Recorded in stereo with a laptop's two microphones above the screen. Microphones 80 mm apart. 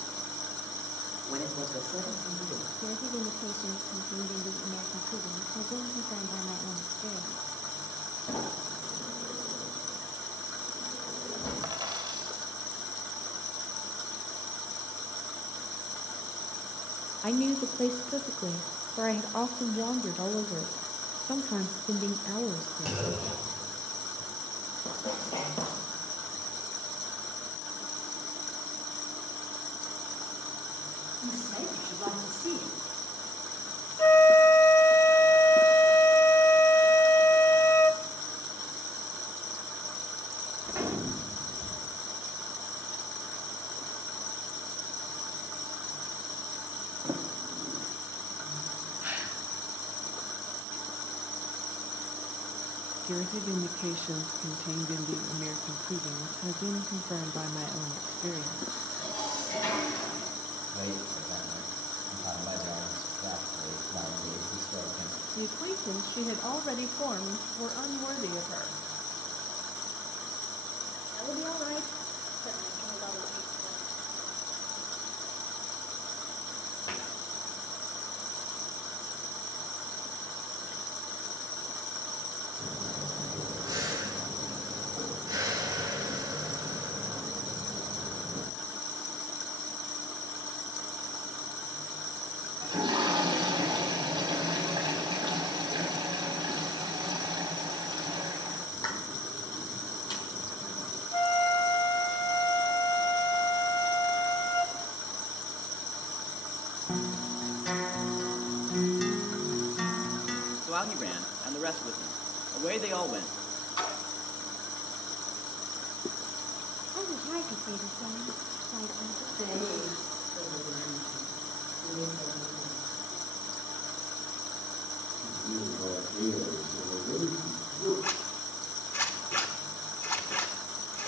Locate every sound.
1.3 s a man speaking: 15° right (ahead or behind), 2 m; by 2.7 s 55° right (ahead or behind), 3 m
2.8 s a woman speaking: 25° left (ahead or behind), 0.8 m
8.3 s a sliding door: 70° left (ahead or behind), 10 m
11.6 s a dropped coin: 70° right (ahead or behind), 2.5 m
17.2 s a woman speaking: 15° left (ahead or behind), 0.7 m
22.9 s a clunk: 5° right (ahead or behind), 3.5 m
24.9 s writing: 85° left, 8.5 m
31.2 s a woman speaking: 35° right (ahead or behind), 8 m
34.0 s a flute: 35° left (ahead or behind), 0.7 m
40.6 s a gunshot: 35° right (ahead or behind), 1.4 m
47.0 s a sliding door: 65° right (ahead or behind), 1.9 m
49.0 s a gasp: 20° right (ahead or behind), 2.5 m
53.0 s a woman speaking: 20° right (ahead or behind), 0.7 m
59.0 s dishes clattering: 80° left, 7.5 m
60.7 s a man speaking: 85° right, 4 m
65.3 s a woman speaking: 45° left (ahead or behind), 1.0 m
71.1 s a woman speaking: 70° left (ahead or behind), 2.5 m
76.9 s a cupboard door: 55° left (ahead or behind), 3.5 m
82.6 s breathing: 45° right (ahead or behind), 5.5 m
92.6 s a toilet flushing: 75° right (ahead or behind), 6 m
98.7 s a pop: 60° left (ahead or behind), 2.5 m
101.1 s a flute: 85° left, 3.5 m
106.9 s a guitar: centre (ahead or behind), 1.6 m
110.7 s a man speaking: centre (ahead or behind), 1.4 m
113.8 s a splash: 75° left (ahead or behind), 3.5 m
116.9 s a woman speaking: 20° right (ahead or behind), 0.8 m
119.4 s a woman speaking: 20° right (ahead or behind), 8 m
125.2 s a man speaking: 70° left (ahead or behind), 9.5 m
128.0 s a zipper: 30° left (ahead or behind), 2.5 m